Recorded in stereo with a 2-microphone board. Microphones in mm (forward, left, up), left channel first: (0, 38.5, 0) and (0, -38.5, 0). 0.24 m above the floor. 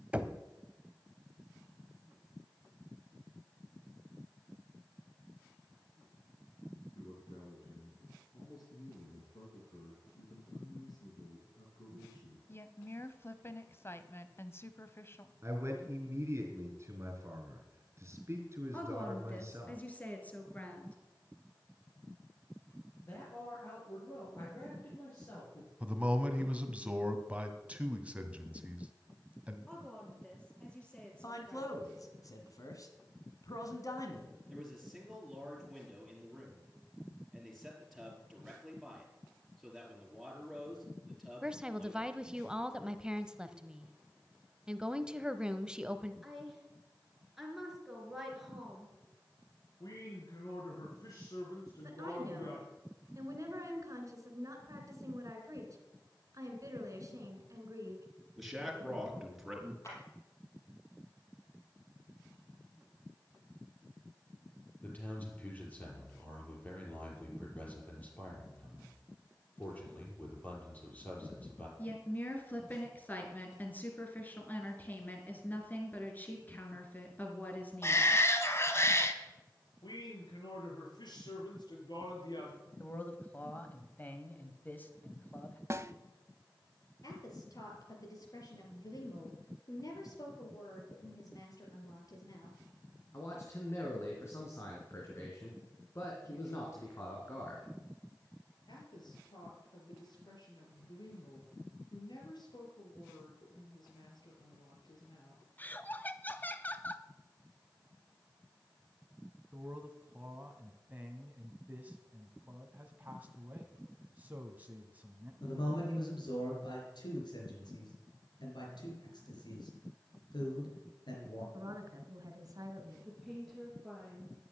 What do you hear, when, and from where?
0.1 s knocking: 15° right (ahead or behind), 0.9 m
7.0 s a man speaking: 60° left (ahead or behind), 9.5 m
12.5 s a woman speaking: 35° left (ahead or behind), 1.1 m
15.4 s a man speaking: 35° right (ahead or behind), 4.5 m
18.7 s a woman speaking: 20° left (ahead or behind), 3 m
23.0 s a man speaking: 45° left (ahead or behind), 5 m
25.8 s a man speaking: 15° right (ahead or behind), 1.7 m
29.7 s a woman speaking: 15° left (ahead or behind), 5.5 m
31.2 s a man speaking: 50° left (ahead or behind), 2.5 m
34.5 s a man speaking: centre (ahead or behind), 5 m
41.4 s a woman speaking: 10° right (ahead or behind), 1.0 m
46.2 s a woman speaking: 5° right (ahead or behind), 4.5 m
49.8 s a man speaking: 50° left (ahead or behind), 3 m
51.8 s a woman speaking: 45° right (ahead or behind), 3 m
58.4 s a man speaking: 5° right (ahead or behind), 4 m
59.8 s a clap: 40° left (ahead or behind), 6 m
64.8 s a man speaking: 20° left (ahead or behind), 5.5 m
71.8 s a woman speaking: 25° left (ahead or behind), 3.5 m
77.8 s a shout: 35° left (ahead or behind), 2 m
79.8 s a man speaking: 70° left (ahead or behind), 5 m
82.8 s a man speaking: 25° left (ahead or behind), 1.7 m
85.7 s a snare drum: 35° right (ahead or behind), 0.7 m
87.0 s a woman speaking: 55° left (ahead or behind), 5 m
93.1 s a man speaking: 40° left (ahead or behind), 2.5 m
98.7 s a woman speaking: 70° left (ahead or behind), 5.5 m
105.6 s laughter: 25° left (ahead or behind), 1.0 m
109.5 s a man speaking: 20° right (ahead or behind), 1.3 m
115.4 s a man speaking: 75° left (ahead or behind), 5 m
121.5 s a woman speaking: 55° right (ahead or behind), 2.5 m
123.0 s a woman speaking: centre (ahead or behind), 3.5 m